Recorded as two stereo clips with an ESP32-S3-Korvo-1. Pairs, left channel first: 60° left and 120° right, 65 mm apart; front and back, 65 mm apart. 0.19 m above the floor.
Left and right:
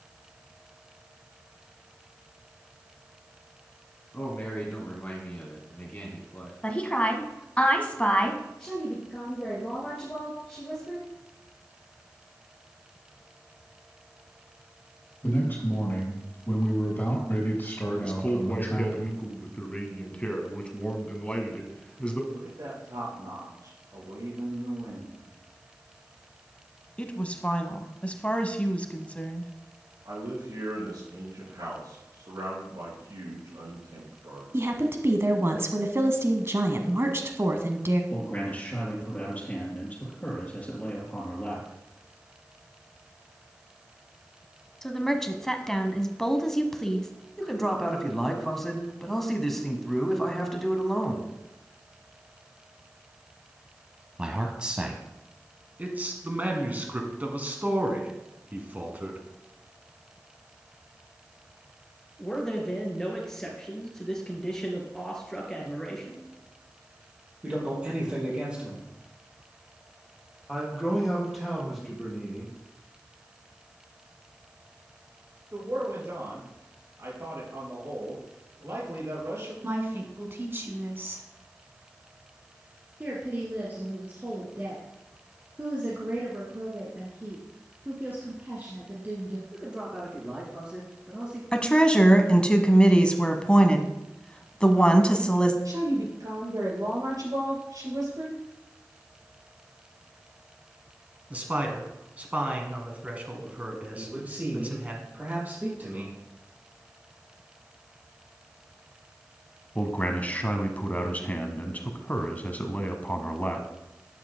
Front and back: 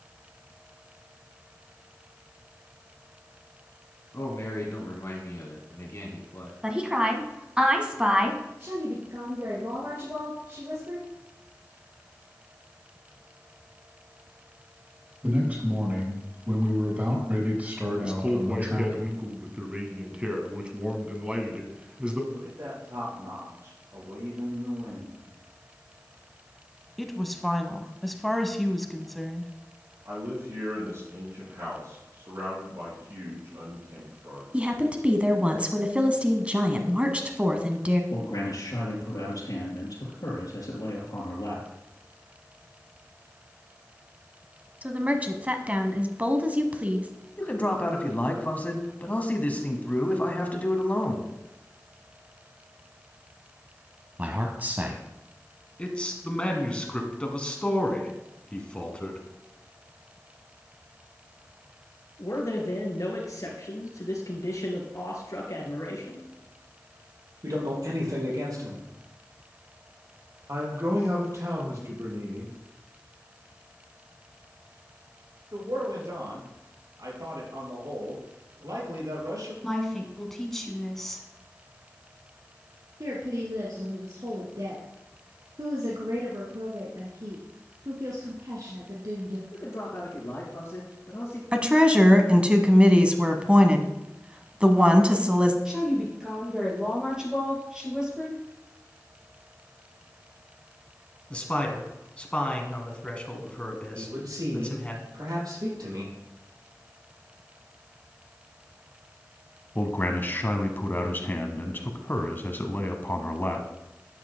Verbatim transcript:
Oh, Mary, don't remind me of it. And again he flushed. But he cried, I spy. Shouldn't you be gone very long, Archibald? She whispered. The next morning, when we were about ready to start out on the trip, mingled with the radiant air, which warmed and lighted it, as the with that top notch, a wave in the wind. It was final, as far as he was concerned. I live here in this ancient house, surrounded by huge, untamed gardens. He happened to be there once when a Philistine giant marched forth and dared. Old Granny shot her put out his hand and took hers as it lay upon her lap. So the merchant sat down as bold as you please. You can drop out if you like, Fawcett, but I'll see this thing through if I have to do it alone. My heart sank. It's the manuscript of a story, he faltered. Were there then no exceptions to this condition of awestruck admiration? We don't know anything against him. I'm going out of town, Mister Bernini. The war went on. I thought it, on the whole, likely that Russia... My fate will teach you this. Here pity lives and who is wholly dead. Who is a greater reprobate than he? Who feels compassion at the doomed? You can drop out if you like, Fawcett, but I'll see... A treasurer and two committees were appointed. The one to solicit... Shall you be gone very long, Archibald? She whispered. The spider, spying on the threshold of her abyss, would see, perhaps speak to me. Old Grannis shyly put out his hand and took hers as it lay upon her lap.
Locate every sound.
4.1 s a man speaking: 5° left, 1.8 m
6.6 s a woman speaking: 115° left, 1.5 m
8.6 s a woman speaking: 140° left, 4.5 m
15.2 s a man speaking: 120° left, 4.5 m
18.0 s a man speaking: 120° left, 1.6 m
22.3 s a man speaking: 140° right, 6 m
27.0 s a woman speaking: 85° left, 1.0 m
30.1 s a man speaking: 140° right, 5.5 m
34.5 s a woman speaking: 120° right, 1.2 m
38.1 s a man speaking: 5° right, 4.5 m
44.8 s a woman speaking: 135° left, 1.1 m
47.4 s a man speaking: 20° right, 1.6 m
54.2 s a man speaking: 175° right, 1.3 m
55.8 s a man speaking: 65° right, 2 m
62.2 s a man speaking: 20° right, 3 m
67.4 s a man speaking: 165° left, 5.5 m
70.5 s a man speaking: 150° left, 5 m
75.5 s a man speaking: 165° right, 5 m
79.6 s a woman speaking: 80° right, 2 m
83.0 s a woman speaking: straight behind, 2 m
89.5 s a man speaking: 50° right, 4 m
91.5 s a woman speaking: 125° left, 1.1 m
95.7 s a woman speaking: 100° right, 4.5 m
101.3 s a man speaking: 65° right, 2 m
103.9 s a man speaking: 175° left, 5.5 m
109.8 s a man speaking: 15° left, 1.2 m